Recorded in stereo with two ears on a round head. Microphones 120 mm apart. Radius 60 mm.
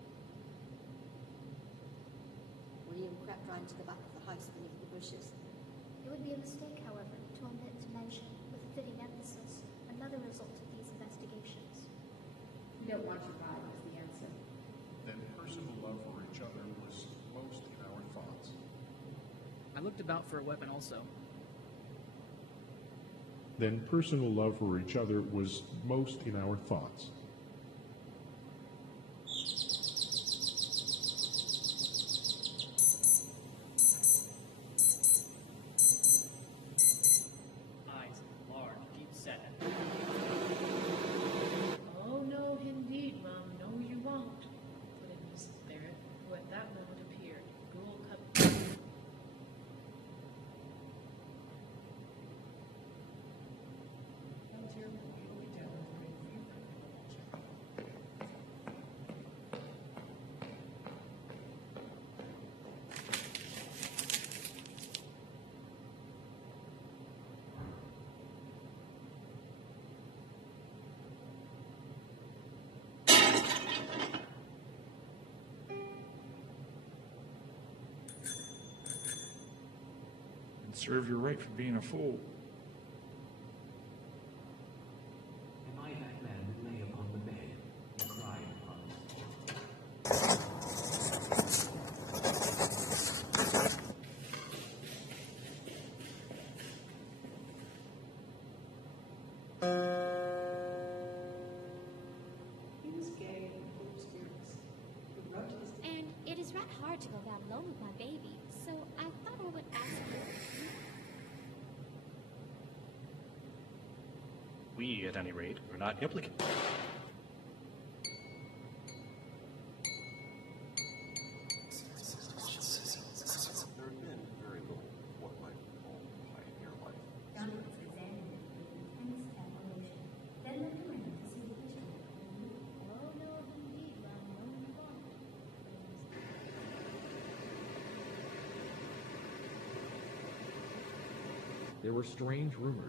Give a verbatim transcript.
William crept round to the back of the house beneath the bushes. It would be a mistake, however, to omit to mention, with fitting emphasis, another result of these investigations. We don't want you by, was the answer. Then personal love for each other was most in our thoughts. I looked about for a weapon also. Then personal love for each other was most in our thoughts. Eyes large, deep set. Oh no, indeed, Mom. No, you won't. Put in Miss Barrett, who at that moment appeared. Ghoul cup. Serve you right for being a fool. Am I that man who lay upon the bed and cried upon He was gay and full of spirits. And it is rather hard to go that alone with my baby, so I thought I would ask you. We, at any rate, were not implicate. There had been very little what might be called pioneer life. John was examining it with intense admiration. Then looked around to see the history of the Oh no, indeed, Mom, no, you won't. There were strange rumors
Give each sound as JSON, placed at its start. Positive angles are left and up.
{"t": 2.9, "sound": "a woman speaking", "side_deg": -35, "distance_m": 2.5}
{"t": 6.0, "sound": "a woman speaking", "side_deg": 20, "distance_m": 3.5}
{"t": 12.8, "sound": "a woman speaking", "side_deg": 60, "distance_m": 2.5}
{"t": 15.0, "sound": "a man speaking", "side_deg": 35, "distance_m": 5.5}
{"t": 19.8, "sound": "a man speaking", "side_deg": 75, "distance_m": 0.6}
{"t": 23.6, "sound": "a man speaking", "side_deg": 50, "distance_m": 0.6}
{"t": 29.3, "sound": "a doorbell", "side_deg": -45, "distance_m": 1.5}
{"t": 32.8, "sound": "an alarm", "side_deg": 45, "distance_m": 0.9}
{"t": 37.9, "sound": "a man speaking", "side_deg": 60, "distance_m": 2.5}
{"t": 39.6, "sound": "boiling", "side_deg": -40, "distance_m": 0.9}
{"t": 41.9, "sound": "a woman speaking", "side_deg": -80, "distance_m": 3.0}
{"t": 48.4, "sound": "a camera shutter", "side_deg": -70, "distance_m": 0.7}
{"t": 54.5, "sound": "a woman speaking", "side_deg": 60, "distance_m": 7.5}
{"t": 57.3, "sound": "running footsteps", "side_deg": 20, "distance_m": 3.0}
{"t": 62.9, "sound": "crumpling", "side_deg": -55, "distance_m": 0.9}
{"t": 67.5, "sound": "a whoosh", "side_deg": -35, "distance_m": 8.5}
{"t": 73.1, "sound": "breaking glass", "side_deg": -40, "distance_m": 0.9}
{"t": 75.7, "sound": "a piano", "side_deg": -75, "distance_m": 1.0}
{"t": 78.1, "sound": "a bicycle bell", "side_deg": 85, "distance_m": 5.0}
{"t": 80.6, "sound": "a man speaking", "side_deg": -65, "distance_m": 1.1}
{"t": 85.7, "sound": "a man speaking", "side_deg": -10, "distance_m": 4.0}
{"t": 88.0, "sound": "a microwave", "side_deg": 45, "distance_m": 3.5}
{"t": 90.0, "sound": "writing", "side_deg": 25, "distance_m": 0.5}
{"t": 94.0, "sound": "running footsteps", "side_deg": -60, "distance_m": 8.5}
{"t": 99.6, "sound": "a guitar", "side_deg": 20, "distance_m": 1.8}
{"t": 102.8, "sound": "a woman speaking", "side_deg": -50, "distance_m": 4.0}
{"t": 105.8, "sound": "a woman speaking", "side_deg": -50, "distance_m": 1.1}
{"t": 109.7, "sound": "a splash", "side_deg": -85, "distance_m": 7.5}
{"t": 114.8, "sound": "a man speaking", "side_deg": -5, "distance_m": 1.2}
{"t": 116.4, "sound": "an explosion", "side_deg": 40, "distance_m": 0.5}
{"t": 118.0, "sound": "a clink", "side_deg": 35, "distance_m": 1.1}
{"t": 121.7, "sound": "whispering", "side_deg": -25, "distance_m": 1.1}
{"t": 123.8, "sound": "a man speaking", "side_deg": 20, "distance_m": 4.0}
{"t": 127.3, "sound": "a woman speaking", "side_deg": 15, "distance_m": 8.0}
{"t": 132.8, "sound": "a woman speaking", "side_deg": 55, "distance_m": 1.5}
{"t": 136.1, "sound": "boiling", "side_deg": 65, "distance_m": 1.4}
{"t": 141.8, "sound": "a man speaking", "side_deg": 85, "distance_m": 0.5}